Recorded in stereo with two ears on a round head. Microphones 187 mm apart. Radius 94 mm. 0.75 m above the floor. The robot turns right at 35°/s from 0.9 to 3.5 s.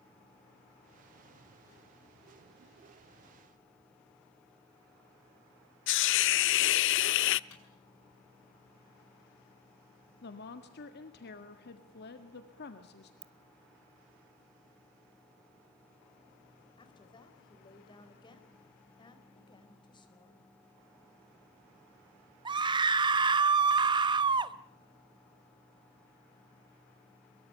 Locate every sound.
5.9 s a hiss: 60° left (ahead or behind), 0.6 m
7.5 s a microwave: 85° left, 5.5 m
10.2 s a woman speaking: 55° left (ahead or behind), 1.9 m
13.2 s a ringtone: 65° right (ahead or behind), 1.4 m
16.8 s a woman speaking: 25° left (ahead or behind), 4 m
22.4 s a scream: 20° right (ahead or behind), 0.5 m